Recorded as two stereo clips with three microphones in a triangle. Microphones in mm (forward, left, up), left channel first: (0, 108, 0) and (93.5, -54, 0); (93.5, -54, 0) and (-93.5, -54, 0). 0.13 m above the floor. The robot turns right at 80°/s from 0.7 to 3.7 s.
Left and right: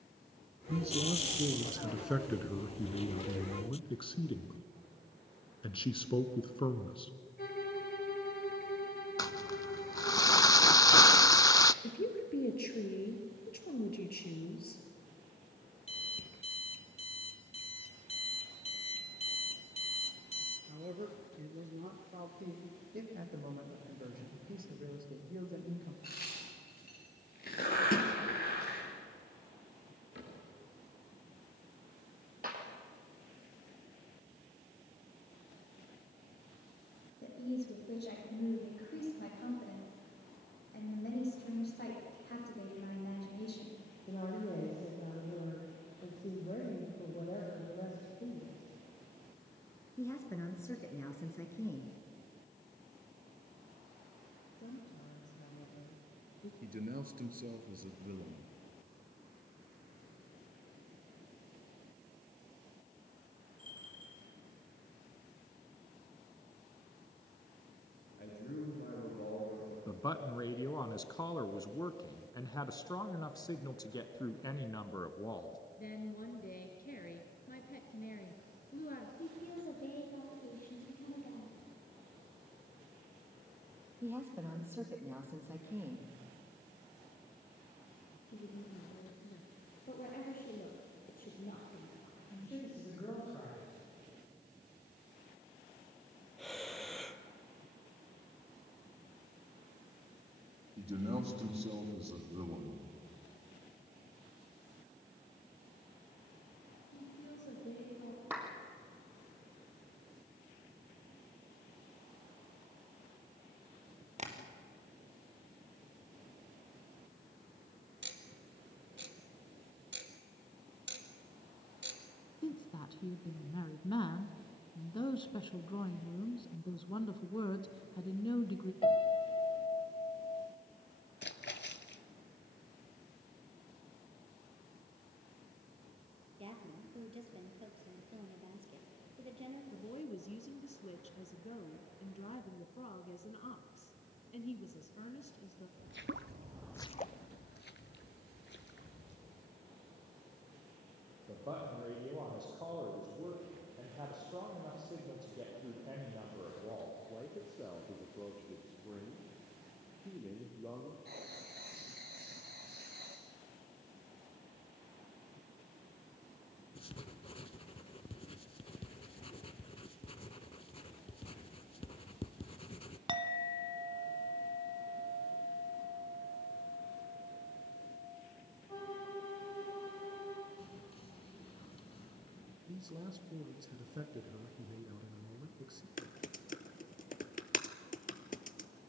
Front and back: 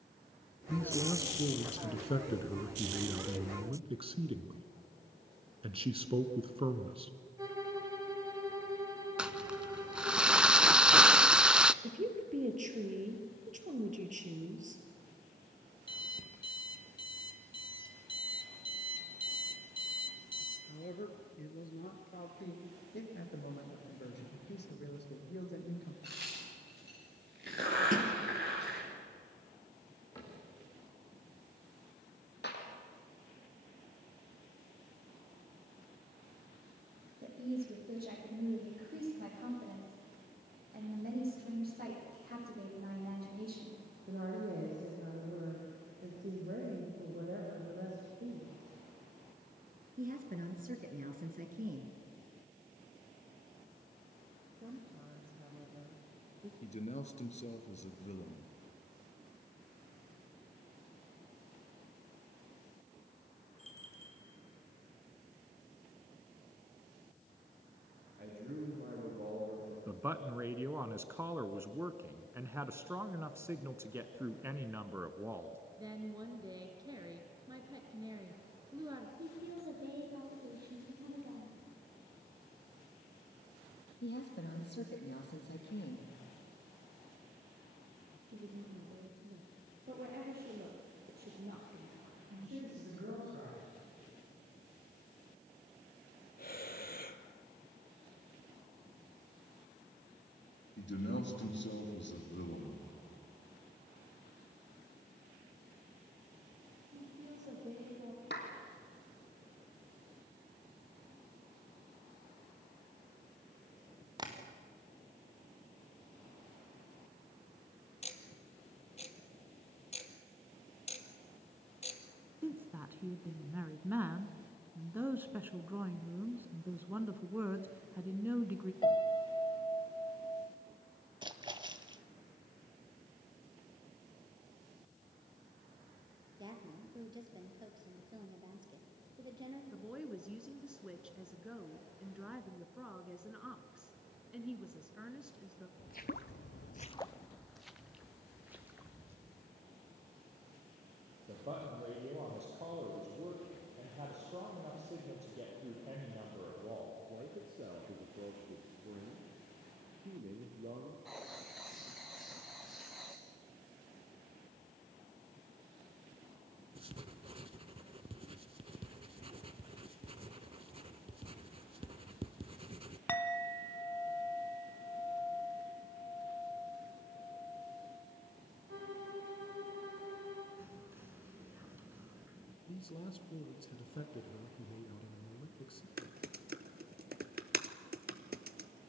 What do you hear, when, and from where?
0.7 s a man speaking: 85° right, 1.3 m; by 7.1 s 155° left, 1.3 m
7.4 s a violin: 115° left, 2.5 m
9.2 s crumpling: 105° left, 0.5 m
11.8 s a woman speaking: 140° left, 3 m
15.9 s an alarm clock: 65° left, 2.5 m
20.7 s a man speaking: 25° right, 2 m
22.4 s a man speaking: 20° right, 4.5 m
26.0 s a crack: 155° left, 8.5 m
27.9 s a snare drum: 145° left, 3 m
30.1 s a cupboard door: 75° right, 8.5 m
32.4 s a clap: 20° right, 4 m
37.2 s a woman speaking: 145° left, 7.5 m
44.1 s a woman speaking: 170° left, 6 m
50.0 s a woman speaking: 170° right, 2 m
54.6 s a woman speaking: 120° left, 3 m
56.6 s a man speaking: 40° right, 2 m
63.6 s a bell: 125° right, 2 m
68.2 s a man speaking: 150° left, 8.5 m
69.9 s a man speaking: 130° left, 1.1 m
75.8 s a woman speaking: 120° left, 2 m
79.2 s a woman speaking: 160° left, 4.5 m
84.0 s a woman speaking: 20° left, 4.5 m
88.3 s a woman speaking: 155° left, 4 m
92.3 s a man speaking: 170° right, 10 m
96.4 s breathing: 30° left, 1.5 m
100.8 s a man speaking: 5° right, 6 m
106.9 s a woman speaking: 130° left, 7.5 m
108.3 s a clap: 20° left, 4 m
114.2 s tapping: 110° right, 4 m
118.0 s ticking: 55° right, 1.7 m
122.4 s a woman speaking: 115° left, 1.3 m
128.8 s a piano: 60° left, 1.1 m
131.2 s a splash: 120° left, 1.0 m
136.4 s a woman speaking: 115° right, 3 m
139.7 s a woman speaking: 100° left, 1.6 m
145.8 s footsteps: 45° right, 1.2 m; by 149.2 s 100° left, 3.5 m
151.3 s a man speaking: 125° right, 4.5 m
157.1 s a man speaking: 150° right, 2.5 m
161.1 s writing: 90° right, 3 m
166.8 s writing: 150° left, 0.7 m
173.1 s a clink: 65° right, 1.0 m
178.7 s a violin: 175° right, 5.5 m
180.6 s whispering: 115° left, 1.3 m
182.7 s a man speaking: 20° right, 1.9 m
186.0 s typing on a keyboard: 155° left, 0.8 m